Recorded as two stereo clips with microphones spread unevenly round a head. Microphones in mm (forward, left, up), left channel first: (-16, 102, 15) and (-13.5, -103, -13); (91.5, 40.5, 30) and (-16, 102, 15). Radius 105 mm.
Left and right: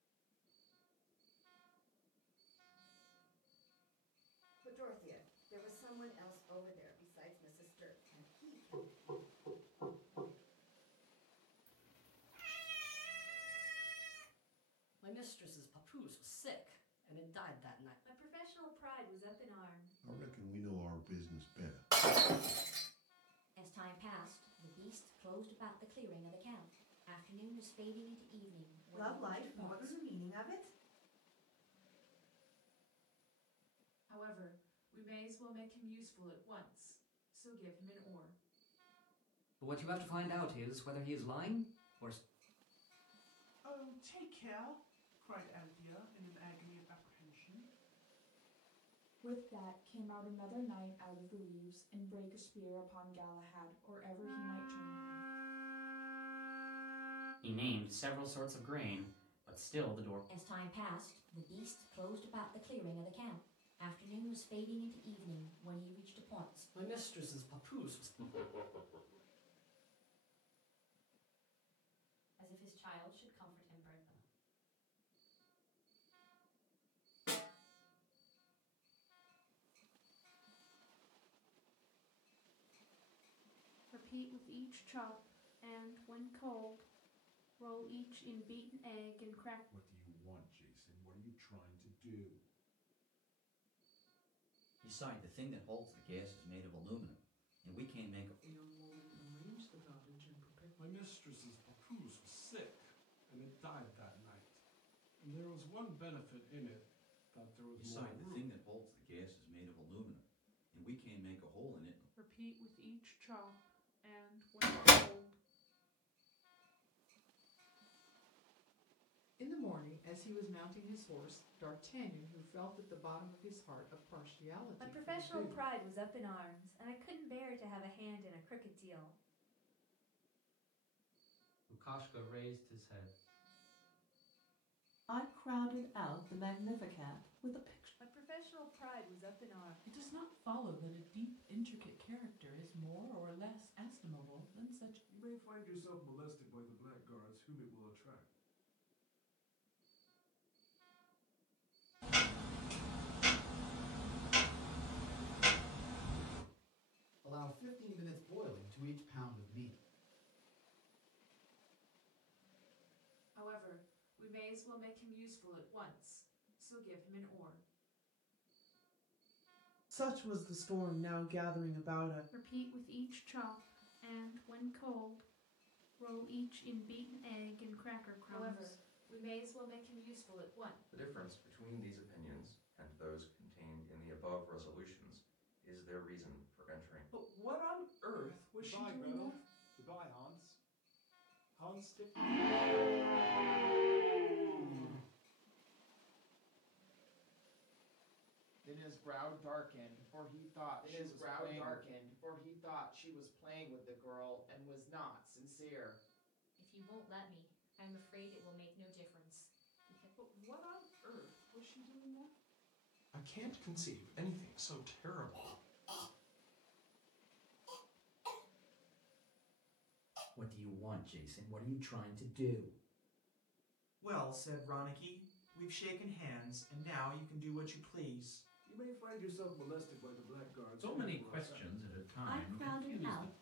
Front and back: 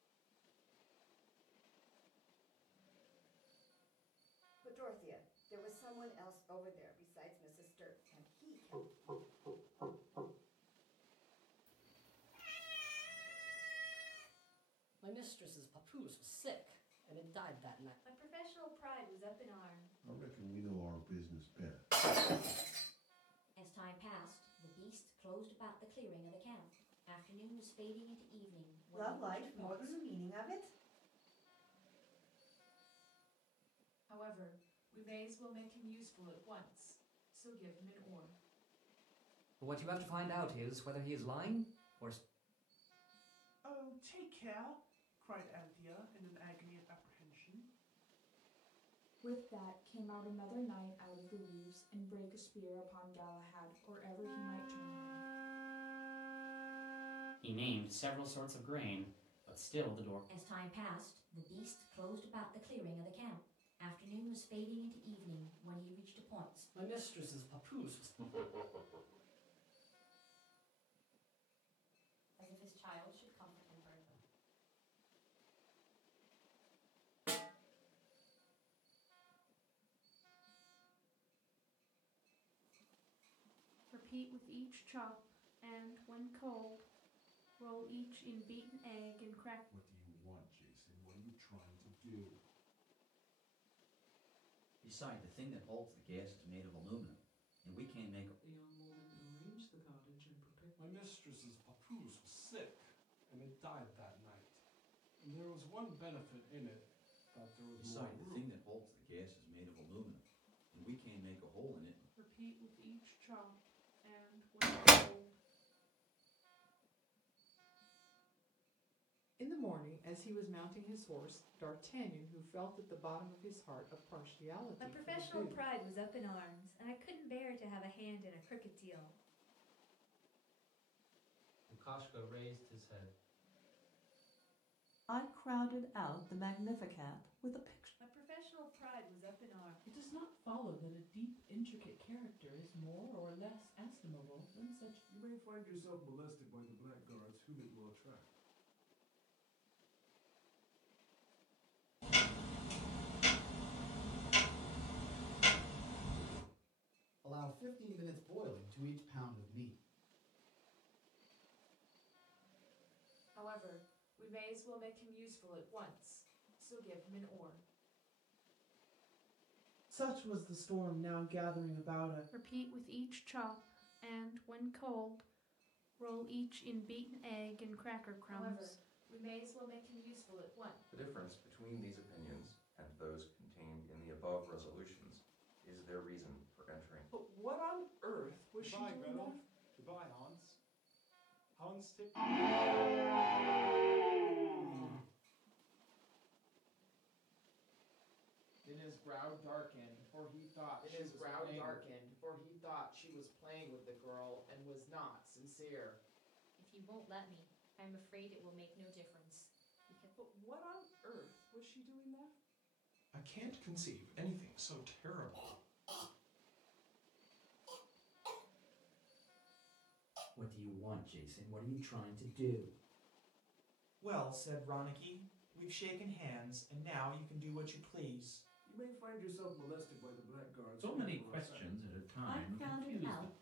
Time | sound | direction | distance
4.6 | a woman speaking | 65° left | 1.5 m
8.7 | knocking | 85° left | 1.1 m
11.7 | a cat meowing | 55° right | 0.7 m
15.0 | a man speaking | 105° left | 0.7 m
18.1 | a woman speaking | 55° left | 1.6 m
20.0 | a man speaking | 140° right | 0.6 m
21.9 | breaking glass | 165° right | 0.6 m
23.6 | a woman speaking | 65° right | 0.8 m
28.9 | a woman speaking | 65° left | 1.2 m
34.1 | a woman speaking | 60° left | 1.8 m
39.6 | a man speaking | 85° left | 0.8 m
43.6 | a woman speaking | 80° left | 0.9 m
49.2 | a woman speaking | 35° left | 1.4 m
54.2 | a flute | 80° left | 1.5 m
57.4 | a man speaking | 20° right | 0.8 m
60.3 | a woman speaking | 160° left | 1.0 m
66.8 | a man speaking | 165° left | 0.8 m
68.2 | laughter | 95° left | 0.9 m
72.4 | a woman speaking | 95° left | 2.0 m
77.3 | a snare drum | 70° left | 0.9 m
83.9 | a woman speaking | 170° left | 0.5 m
89.7 | a man speaking | 105° left | 1.7 m
94.8 | a man speaking | 125° right | 0.5 m
98.4 | a woman speaking | 40° right | 0.8 m
100.8 | a man speaking | 95° left | 2.0 m
107.8 | a man speaking | 95° left | 1.3 m
112.2 | a woman speaking | 170° right | 0.6 m
114.6 | a door slam | 65° left | 0.6 m
119.4 | a woman speaking | 45° left | 1.1 m
124.8 | a woman speaking | 10° right | 0.6 m
131.7 | a man speaking | 100° left | 1.8 m
135.1 | a woman speaking | 25° left | 0.5 m
138.0 | a woman speaking | 170° left | 0.5 m
139.8 | a woman speaking | 60° right | 0.7 m
145.1 | a man speaking | 125° left | 0.7 m
152.0 | ticking | 5° left | 0.7 m
157.2 | a man speaking | 115° left | 1.1 m
163.3 | a woman speaking | 80° left | 1.6 m
169.9 | a woman speaking | 155° right | 0.6 m
172.3 | a woman speaking | 65° left | 0.6 m
178.3 | a woman speaking | 170° left | 0.8 m
180.9 | a man speaking | 40° left | 1.2 m
187.1 | a woman speaking | 50° left | 1.6 m
188.6 | a man speaking | 55° left | 1.3 m
192.2 | a scream | 55° left | 1.8 m
198.6 | a woman speaking | 170° right | 0.9 m
200.8 | a woman speaking | 30° left | 0.8 m
206.6 | a woman speaking | 70° left | 1.1 m
210.2 | a woman speaking | 40° left | 1.2 m
213.1 | a woman speaking | 165° left | 0.7 m
215.3 | a cough | 95° left | 1.8 m
220.4 | a man speaking | 165° right | 0.6 m
224.0 | a man speaking | 110° left | 1.0 m
228.7 | a man speaking | 80° left | 1.4 m
230.8 | a man speaking | 135° left | 1.0 m
232.3 | a woman speaking | 75° right | 0.6 m